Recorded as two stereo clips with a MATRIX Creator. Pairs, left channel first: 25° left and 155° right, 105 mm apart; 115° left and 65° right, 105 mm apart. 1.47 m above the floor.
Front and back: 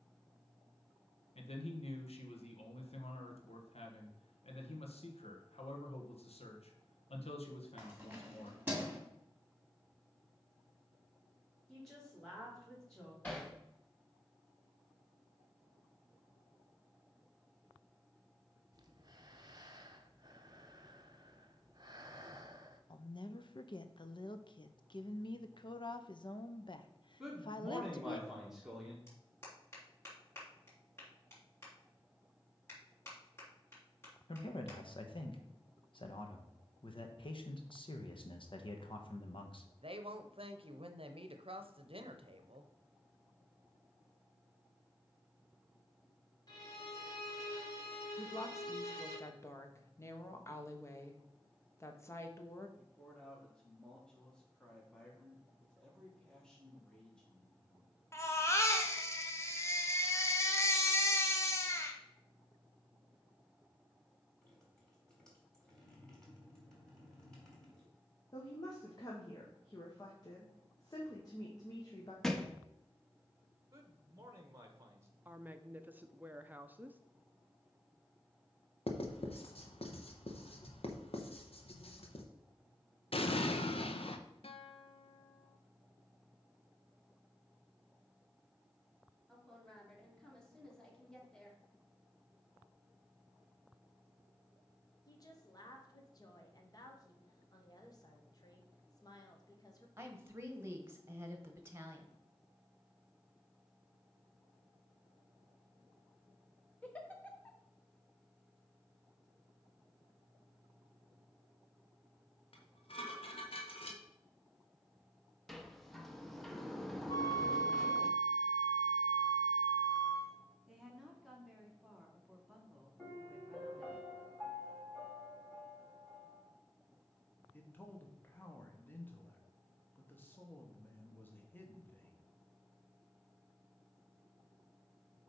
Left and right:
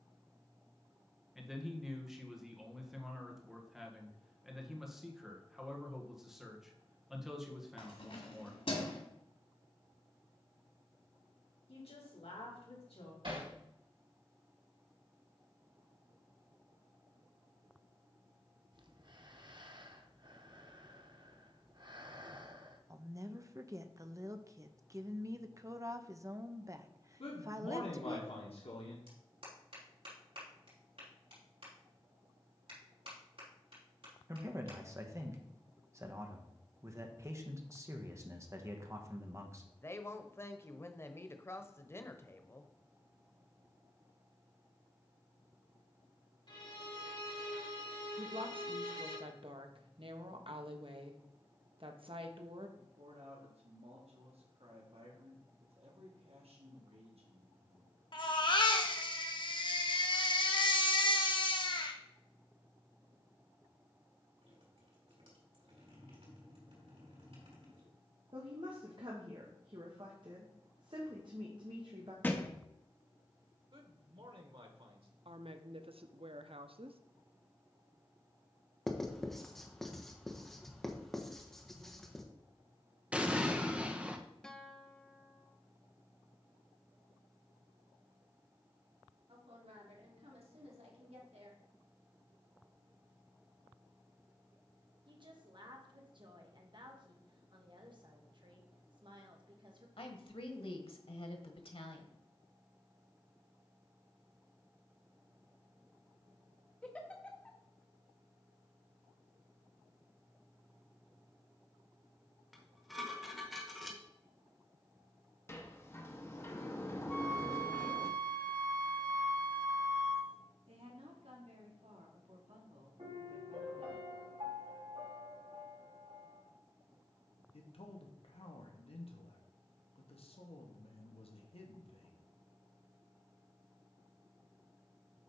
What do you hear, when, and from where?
1.4 s a man speaking: 20° left, 1.3 m
7.8 s keys jangling: 130° left, 1.9 m
11.7 s a woman speaking: 110° left, 3.5 m
13.2 s hammering: 45° right, 3.5 m
18.7 s breathing: 110° right, 0.7 m
22.9 s a woman speaking: 15° right, 0.6 m
27.2 s a man speaking: 115° left, 1.2 m
29.1 s a clap: 45° right, 3.5 m
34.3 s a man speaking: 10° right, 1.1 m
39.8 s a woman speaking: 175° left, 0.7 m
46.5 s a violin: 70° left, 1.9 m
48.2 s a woman speaking: 40° right, 1.0 m
52.8 s a man speaking: 60° right, 1.4 m
58.1 s a baby crying: 80° left, 0.9 m
64.4 s dripping: 60° right, 4 m
68.3 s a woman speaking: 30° right, 1.1 m
72.2 s a thud: 95° left, 0.8 m
73.7 s a man speaking: 95° right, 1.0 m
75.2 s a woman speaking: 85° right, 0.6 m
78.9 s writing: 25° left, 1.0 m
83.1 s an explosion: 10° left, 0.7 m
84.4 s a guitar: 30° left, 0.6 m
89.3 s a woman speaking: 60° right, 2 m
95.1 s a woman speaking: 30° right, 1.4 m
100.0 s a woman speaking: 135° left, 1.2 m
106.8 s a giggle: 65° left, 1.0 m
112.5 s dishes clattering: 20° left, 1.3 m
115.5 s a sliding door: 105° left, 0.8 m
117.1 s a flute: 45° left, 0.8 m
120.7 s a woman speaking: 70° right, 1.2 m
123.0 s a piano: 60° right, 3 m
127.5 s a man speaking: 95° left, 1.1 m